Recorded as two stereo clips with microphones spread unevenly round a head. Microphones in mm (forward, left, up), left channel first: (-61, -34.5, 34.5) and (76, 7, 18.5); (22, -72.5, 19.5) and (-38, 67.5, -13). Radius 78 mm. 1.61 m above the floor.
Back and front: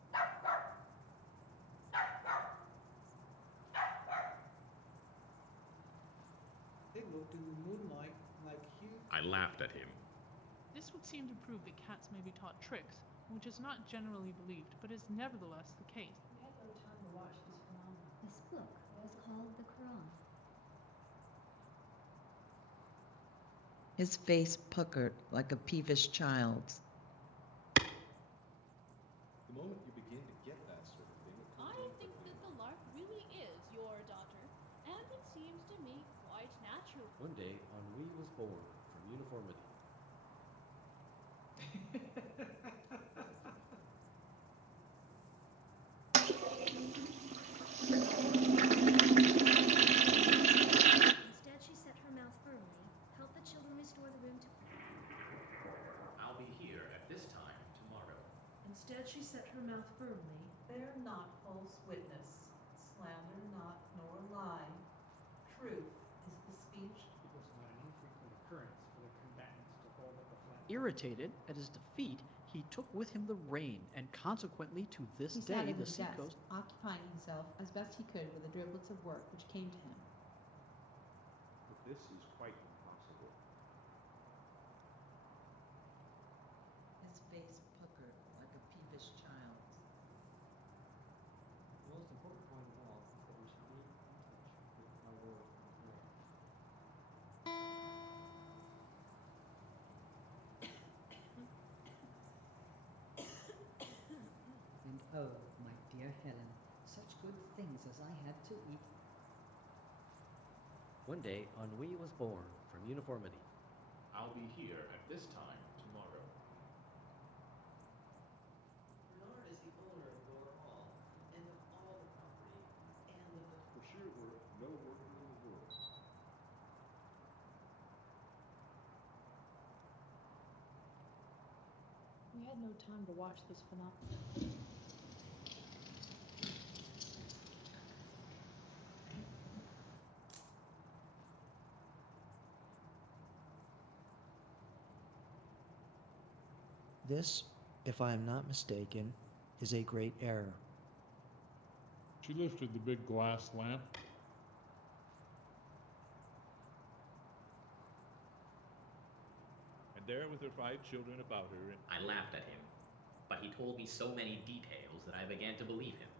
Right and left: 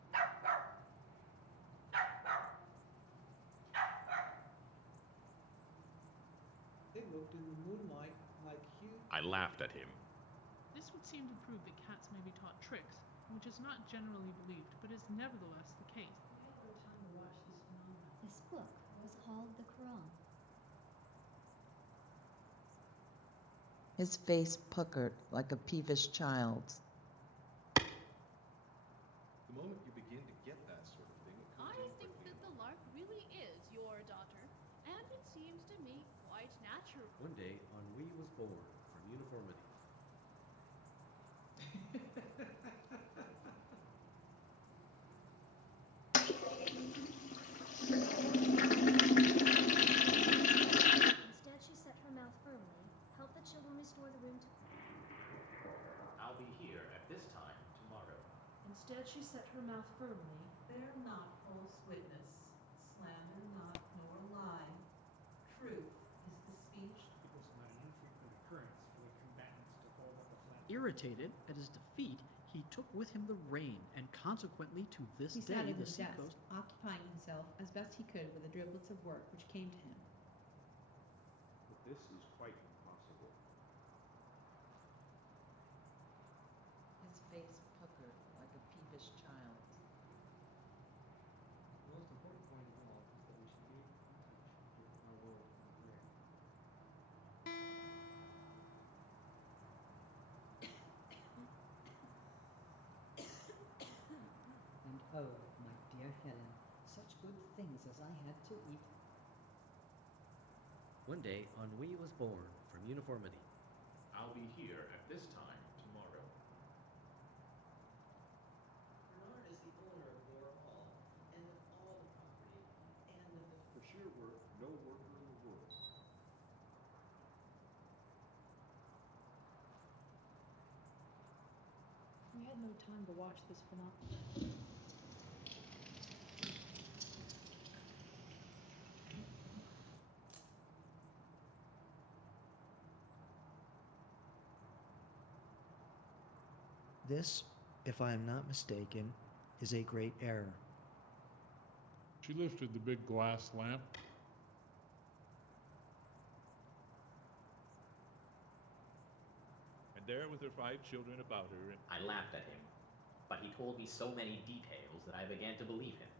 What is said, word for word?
It looked in the moonlight like Hugh. I laughed at him. This would seem to prove that cats may be taught tricks, which is not generally believed, but is nevertheless the case. We had no time to watch this phenomenon. This book was called the Quran. His face puckered like a peevish child's. The moment you begin to get that sort of thing, it comes I think quickly. That the lark really is your daughter, and it seems to me quite natural. One day, Ennui was born from uniformity. Instead, she set her mouth firmly, helped the children restore the room to... I'll be here at this time tomorrow. Instead, she set her mouth firmly. Bear not false witness, slander not nor lie. Truth is the speech. It was not an infrequent occurrence for the combatants to hold up a flat. Irritated at his defeat, he took with him the rain, and consequently to this he day the seacoast, occupying himself as best he could with the driblets of work which came to him. But this is quite impossible. His face puckered like a peevish child's. The most important point of all is that we should be in touch with our Lord in prayer. And oh, my dear Helen, such good things as I had to eat. One day, Ennui was born from uniformity. I'll be here at this time tomorrow. Bernard is the owner of Gore Hall, and of all the property, and of the... For sheer worth, no worker in the world. We had no time to watch this phenomenon. This, if I am not mistaken, is a great error. She lifted the big glass lamp. And there with her five children about her. I laughed at him, but he told me so many details that I began to believe him.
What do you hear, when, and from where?
0.1 s a dog barking: 145° left, 1.4 m; by 4.3 s 130° left, 3.5 m
6.9 s a woman speaking: 120° right, 2 m
9.1 s a man speaking: 160° right, 0.8 m
10.7 s a woman speaking: 80° right, 0.8 m
16.3 s a woman speaking: 75° right, 9 m
18.2 s a woman speaking: 165° left, 1.4 m
24.0 s a woman speaking: 135° right, 0.5 m
27.8 s a clap: 40° left, 0.8 m
29.5 s a man speaking: 140° left, 2 m
31.6 s a woman speaking: 70° left, 0.9 m
37.2 s a man speaking: 40° right, 1.3 m
41.6 s a giggle: 80° right, 3.5 m
46.1 s a toilet flushing: 30° right, 0.6 m
51.2 s a woman speaking: 135° right, 1.5 m
54.6 s boiling: 20° right, 7 m
56.2 s a man speaking: 5° left, 3.5 m
58.6 s a woman speaking: 50° left, 2.5 m
60.7 s a woman speaking: 75° right, 9 m
67.2 s a man speaking: 105° left, 1.8 m
70.7 s a man speaking: 75° right, 0.7 m
75.3 s a woman speaking: 105° right, 1.9 m
81.7 s a man speaking: 20° right, 1.2 m
87.0 s a woman speaking: 25° left, 2 m
91.8 s a man speaking: 40° right, 3 m
97.5 s a guitar: 100° right, 0.7 m
100.6 s a cough: 90° right, 3 m
104.8 s a man speaking: 15° right, 1.3 m
111.1 s a man speaking: 110° left, 0.8 m
114.1 s a man speaking: 45° right, 3 m
119.1 s a man speaking: 40° right, 6.5 m
123.7 s a man speaking: 145° left, 2.5 m
125.7 s a camera shutter: 45° left, 4 m
132.3 s a woman speaking: 110° right, 1.5 m
134.0 s running footsteps: 105° right, 2.5 m; by 140.0 s 130° left, 2.5 m
140.3 s a dropped coin: 25° left, 2.5 m
147.0 s a man speaking: 35° right, 0.6 m
152.2 s a man speaking: 145° left, 0.8 m
153.9 s a clap: 75° right, 4.5 m
159.9 s a man speaking: 65° left, 0.6 m
161.9 s a man speaking: 5° left, 2 m